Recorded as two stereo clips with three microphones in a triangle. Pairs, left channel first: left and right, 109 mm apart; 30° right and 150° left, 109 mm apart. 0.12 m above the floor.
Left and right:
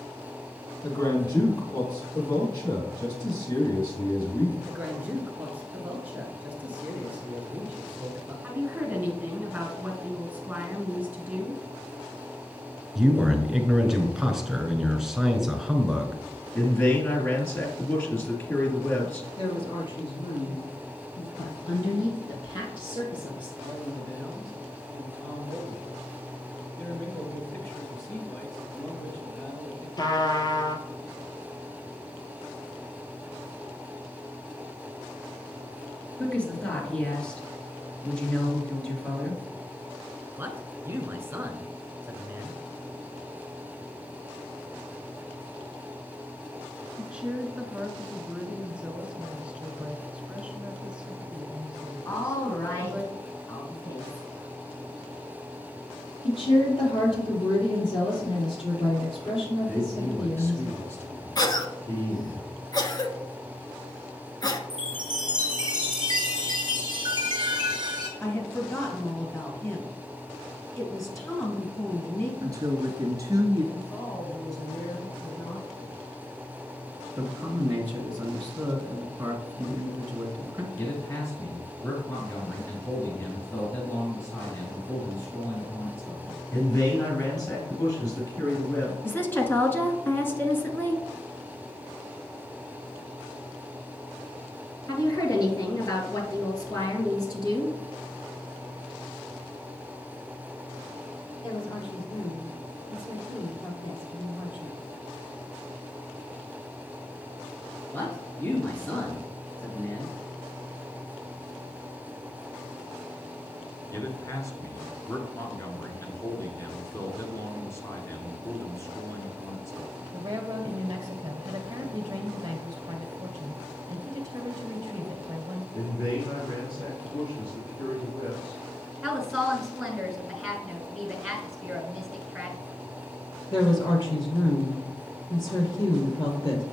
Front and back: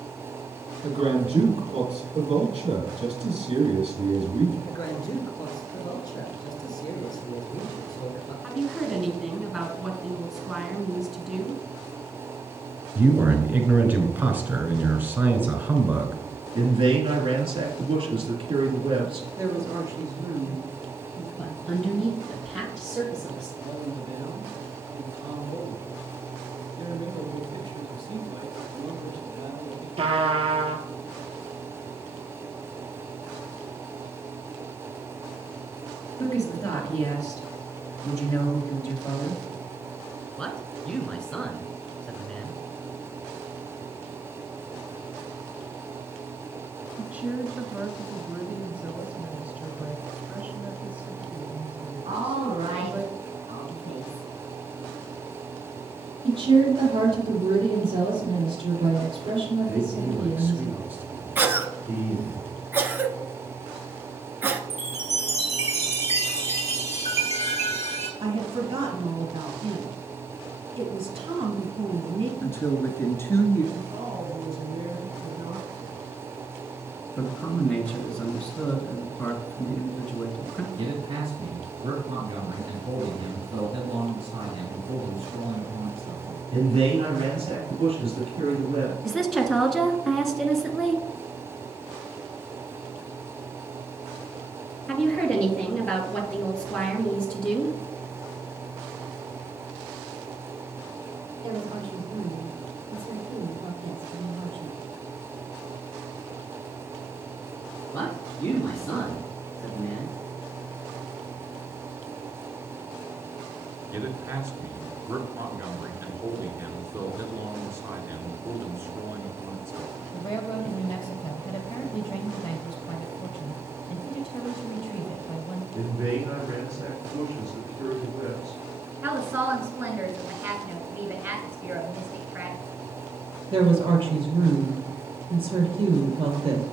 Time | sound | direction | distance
0.8 | a man speaking | 140° left | 4 m
4.7 | a man speaking | 25° right | 1.4 m
8.4 | a woman speaking | 130° right | 1.5 m
12.9 | a man speaking | 170° right | 1.2 m
16.6 | a man speaking | 150° left | 3 m
19.4 | a woman speaking | 100° left | 2.5 m
21.4 | a woman speaking | 55° left | 2.5 m
23.6 | a man speaking | 145° left | 2.5 m
30.0 | a trumpet | 135° left | 0.8 m
36.2 | a woman speaking | 15° left | 2 m
40.4 | a man speaking | 100° right | 1.1 m
47.0 | a woman speaking | 155° right | 1.1 m
52.0 | a woman speaking | 145° left | 4 m
56.2 | a woman speaking | 120° left | 4 m
59.7 | a man speaking | 110° left | 1.8 m
61.4 | a cough | 95° left | 1.4 m
64.7 | a chime | 45° right | 1.6 m
68.2 | a woman speaking | 145° left | 2.5 m
72.4 | a woman speaking | 70° right | 1.9 m
73.7 | a woman speaking | 140° left | 3 m
77.2 | a man speaking | 55° right | 1.7 m
80.8 | a man speaking | 145° left | 3 m
86.5 | a man speaking | 140° left | 4 m
89.0 | a woman speaking | 55° left | 1.2 m
94.9 | a woman speaking | 45° left | 2.5 m
101.4 | a woman speaking | 120° left | 2.5 m
107.9 | a man speaking | 25° left | 2.5 m
113.9 | a man speaking | 120° left | 1.5 m
120.1 | a woman speaking | 45° right | 1.9 m
125.7 | a man speaking | 105° left | 2.5 m
129.0 | a woman speaking | 175° right | 1.3 m
133.5 | a woman speaking | 130° left | 2.5 m